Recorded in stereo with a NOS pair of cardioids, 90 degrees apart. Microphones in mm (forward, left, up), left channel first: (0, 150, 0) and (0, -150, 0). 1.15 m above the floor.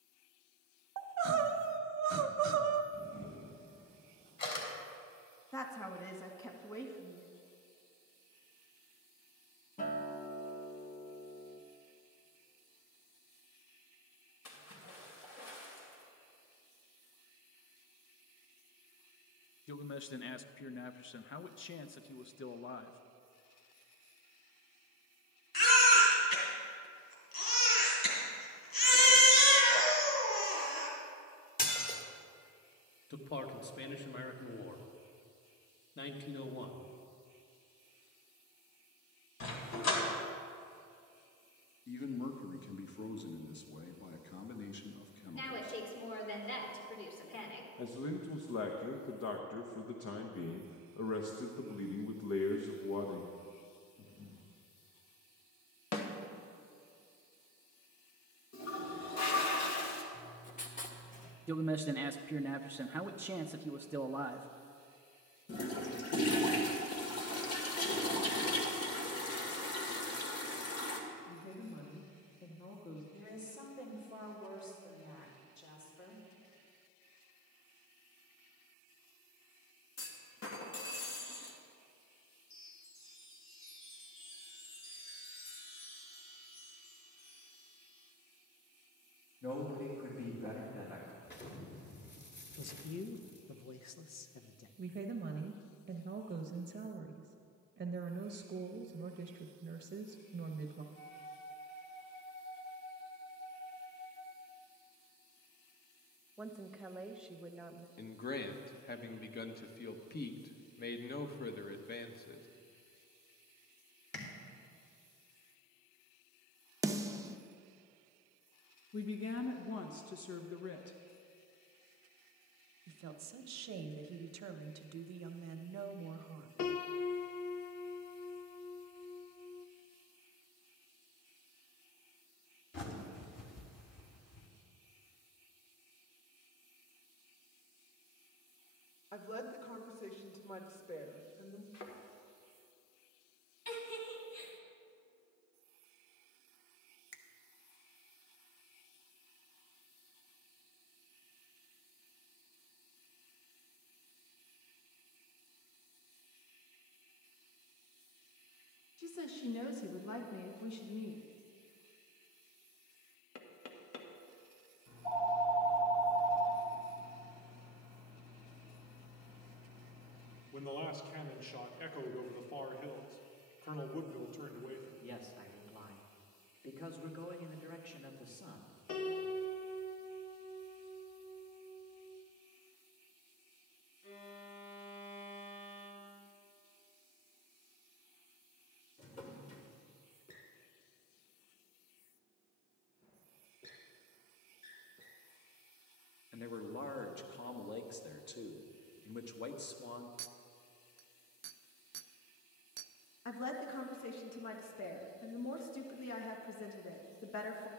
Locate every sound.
1.0 s crying: 70° right, 0.9 m
2.9 s a camera shutter: 40° left, 4 m
5.5 s a woman speaking: 10° left, 1.6 m
9.8 s a guitar: 30° left, 1.0 m
14.4 s a splash: 60° left, 3 m
19.7 s a man speaking: 40° left, 0.7 m
25.5 s a baby crying: 30° left, 4 m
31.6 s dishes clattering: 30° left, 1.8 m
33.1 s a man speaking: 35° left, 1.3 m
39.4 s a dog barking: 70° left, 2.0 m
41.9 s a man speaking: 35° left, 1.3 m
45.3 s a woman speaking: 40° left, 3 m
47.8 s a man speaking: 50° left, 1.0 m
54.0 s breathing: 45° left, 1.0 m
55.9 s a snare drum: 70° left, 1.3 m
58.5 s a toilet flushing: 65° left, 1.7 m
60.1 s writing: 25° left, 1.4 m
61.5 s a man speaking: 5° right, 0.6 m
65.5 s a toilet flushing: 55° left, 1.8 m
71.3 s a woman speaking: 45° left, 1.8 m
73.1 s a woman speaking: 65° left, 3.5 m
80.0 s a clunk: 50° left, 1.9 m
82.5 s a chime: 65° left, 3 m
89.4 s a man speaking: 55° left, 2 m
91.2 s an explosion: 35° left, 1.8 m
92.6 s a man speaking: 65° left, 0.9 m
94.8 s a woman speaking: 30° right, 0.9 m
100.9 s a flute: 45° left, 2.5 m
106.4 s a woman speaking: 5° right, 1.1 m
108.0 s a man speaking: 30° left, 1.0 m
114.1 s tapping: 45° left, 3 m
116.8 s a snare drum: 10° right, 0.7 m
118.9 s a woman speaking: 50° left, 0.9 m
122.9 s a woman speaking: 65° right, 0.9 m
126.6 s a piano: 70° left, 0.5 m
132.7 s a bird: 40° left, 2.5 m
139.1 s a woman speaking: 20° left, 1.5 m
141.7 s a thud: 65° left, 1.7 m
143.7 s a giggle: 25° left, 2.5 m
147.1 s a finger snap: 40° left, 1.0 m
159.0 s a woman speaking: 70° left, 1.1 m
163.3 s knocking: 60° left, 1.2 m
164.9 s a phone ringing: 70° left, 2.5 m
170.5 s a man speaking: 30° left, 1.5 m
175.0 s a man speaking: 50° left, 2 m
178.9 s a piano: 60° left, 1.4 m
184.0 s a violin: 35° left, 4.5 m
189.0 s a drawer: 25° left, 1.7 m
190.3 s a squeak: 30° left, 3.5 m
196.3 s a man speaking: 35° left, 1.3 m
200.2 s a clink: 45° right, 0.5 m
203.2 s a woman speaking: 65° left, 1.7 m